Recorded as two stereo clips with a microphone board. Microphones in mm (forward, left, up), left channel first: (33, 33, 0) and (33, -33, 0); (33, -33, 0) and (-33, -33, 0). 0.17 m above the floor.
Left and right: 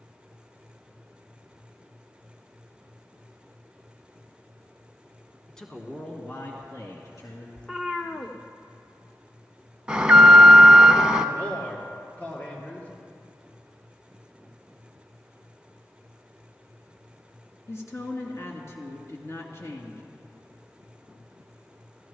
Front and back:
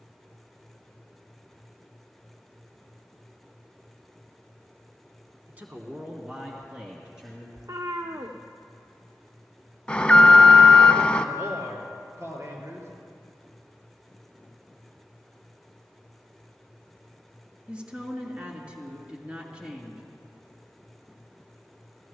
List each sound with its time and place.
5.5 s a man speaking: 165° left, 1.2 m; by 7.5 s 100° left, 2.5 m
7.5 s a cat meowing: 165° left, 1.1 m
9.9 s an alarm: 40° right, 0.7 m
11.3 s a man speaking: 150° left, 2.5 m
17.7 s a woman speaking: 115° left, 2.5 m